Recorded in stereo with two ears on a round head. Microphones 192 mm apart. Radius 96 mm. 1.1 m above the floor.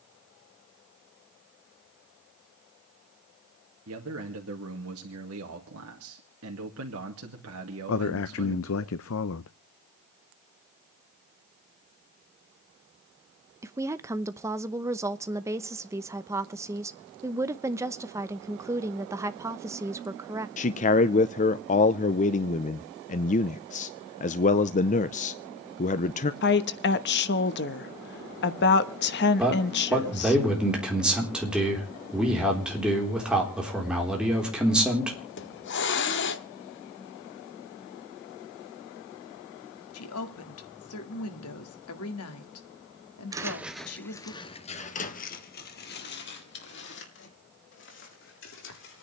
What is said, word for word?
The other end of the room was nearly all glass, and opened onto the patio. Other afternoons like it followed. If we had come to plausible results on the basis of these hypotheses, we would have been justified in concluding that the hypotheses were correct. She carried with her all her waiting women and eunuchs, as well as the nurse, who had returned. Height at shoulder, about ten but inches. What they wouldn't consent to do, we had to do without the formality of consent. She opened certain windows every night until she was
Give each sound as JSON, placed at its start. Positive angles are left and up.
{"t": 3.9, "sound": "a man speaking", "side_deg": -70, "distance_m": 2.0}
{"t": 7.9, "sound": "a man speaking", "side_deg": 70, "distance_m": 0.6}
{"t": 13.6, "sound": "a woman speaking", "side_deg": -15, "distance_m": 0.7}
{"t": 20.6, "sound": "a man speaking", "side_deg": 35, "distance_m": 0.6}
{"t": 26.4, "sound": "a woman speaking", "side_deg": 55, "distance_m": 1.2}
{"t": 29.4, "sound": "a man speaking", "side_deg": -5, "distance_m": 3.5}
{"t": 35.3, "sound": "a hiss", "side_deg": 60, "distance_m": 1.1}
{"t": 39.9, "sound": "a woman speaking", "side_deg": 80, "distance_m": 2.0}
{"t": 43.3, "sound": "footsteps", "side_deg": -15, "distance_m": 1.1}